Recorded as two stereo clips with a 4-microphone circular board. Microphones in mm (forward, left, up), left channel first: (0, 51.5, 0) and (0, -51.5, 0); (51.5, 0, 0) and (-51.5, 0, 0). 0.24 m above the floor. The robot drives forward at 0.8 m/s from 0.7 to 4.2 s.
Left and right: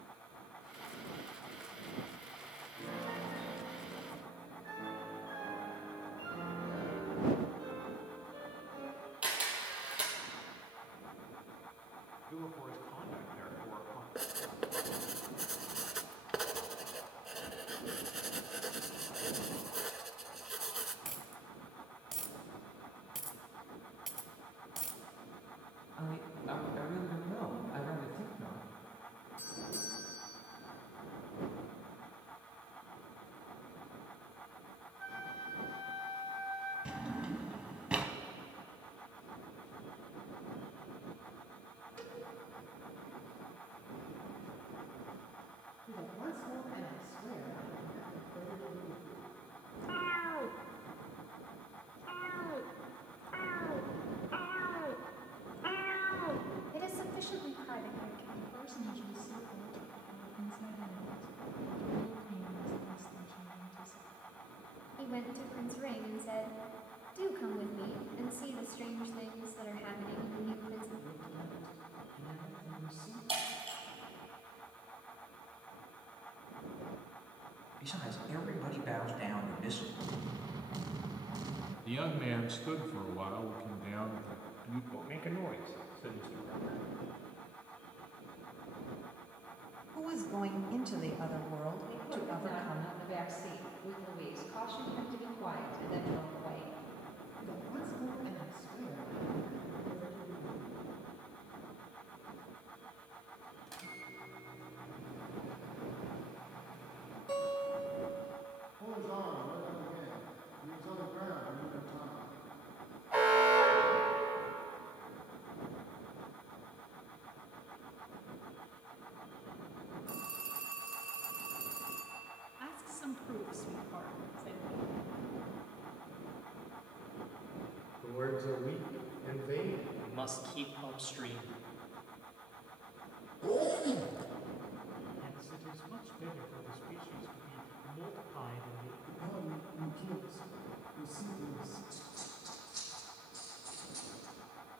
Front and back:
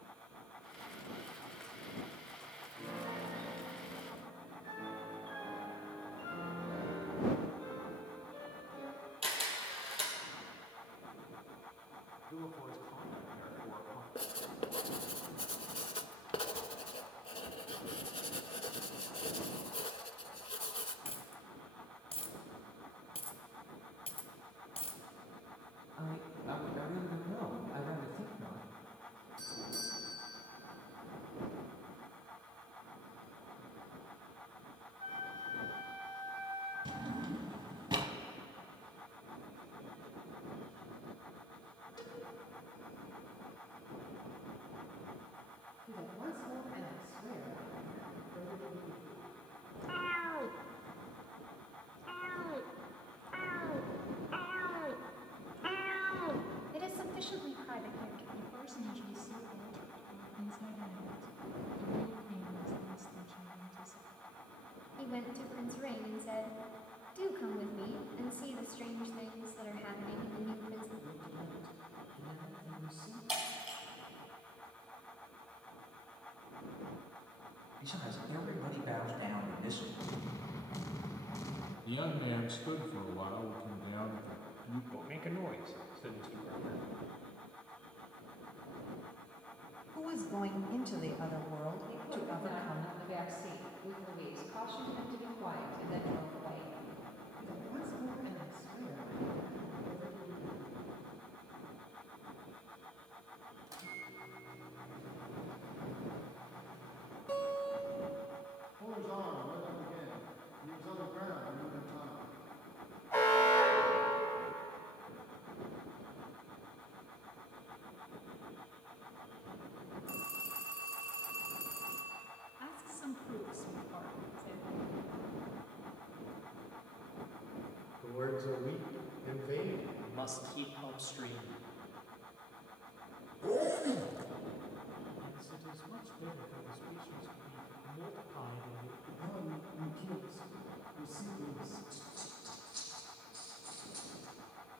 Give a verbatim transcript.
I, I really don't know. I'd rather think not. He's like, once more, and I swear I am not better than you. Ow! Ow! Ow! Ow! Ow! It is sufficiently private here. The person usually so old, opens my hand. He went to Prince Ring and said, "Do come with me and see the strange things that are happening in the new Prince of Besides, everybody bows down to this. The young man stood for a while looking down at the... You won't make a noise, said Mister Parker. Who is going into the other world to overcome the vaccine with Louise, cautioning him to be quiet, and then drove away. But once more, and I swear, Hold on, let him again. He was on the ground another time. Ask some proofs, sweetheart, said he. The words are weak and vain. We must keep upstream. Yes, it is much better for the species to be more high than it become in kids. You see this.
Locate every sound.
2.8 s a piano: 130° right, 5 m; by 9.0 s 140° right, 5.5 m
9.2 s a camera shutter: 165° right, 2.5 m
12.3 s a man speaking: 20° left, 1.5 m
14.2 s writing: 5° right, 0.6 m
21.1 s a dropped coin: straight ahead, 1.3 m
26.0 s a man speaking: 160° left, 1.4 m
29.4 s a doorbell: 150° left, 3.5 m
35.0 s a flute: 175° left, 3.5 m
36.9 s a drawer: 165° right, 0.7 m
42.0 s a cowbell: 30° left, 2 m
45.9 s a woman speaking: 130° left, 1.9 m
49.8 s a cat meowing: 85° left, 0.5 m
56.7 s a woman speaking: 115° left, 1.2 m
58.3 s a woman speaking: 95° left, 1.9 m
65.0 s a woman speaking: 50° left, 1.3 m
71.0 s a man speaking: 165° left, 2.5 m
73.3 s breaking glass: 105° right, 3.5 m
77.8 s a man speaking: straight behind, 2 m
80.0 s an explosion: 50° right, 0.5 m
81.8 s a man speaking: straight ahead, 1.6 m
84.9 s a man speaking: 115° left, 1.2 m
90.0 s a woman speaking: 35° right, 1.0 m
91.9 s a woman speaking: 140° left, 4.5 m
97.4 s a woman speaking: 125° left, 5 m
103.7 s a microwave: 175° left, 1.4 m
107.3 s a guitar: 75° left, 1.8 m
108.8 s a man speaking: 105° right, 1.7 m
113.1 s an alarm: 35° right, 2.5 m
120.1 s a phone ringing: 120° right, 1.5 m
122.6 s a woman speaking: 5° left, 1.1 m
128.0 s a man speaking: 50° left, 2.5 m
130.0 s a man speaking: 15° left, 1.1 m
133.4 s a zipper: 120° left, 0.7 m
135.2 s a man speaking: 15° left, 1.5 m
139.1 s a man speaking: 45° left, 1.6 m
141.9 s a dropped coin: 140° left, 5 m